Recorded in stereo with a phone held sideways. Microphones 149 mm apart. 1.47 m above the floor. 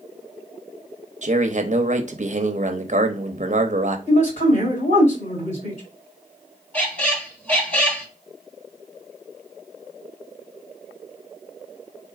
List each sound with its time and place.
1.2 s a man speaking: 55° right (ahead or behind), 0.7 m
4.1 s a man speaking: 60° left (ahead or behind), 3 m
6.7 s a squeak: 10° left (ahead or behind), 1.2 m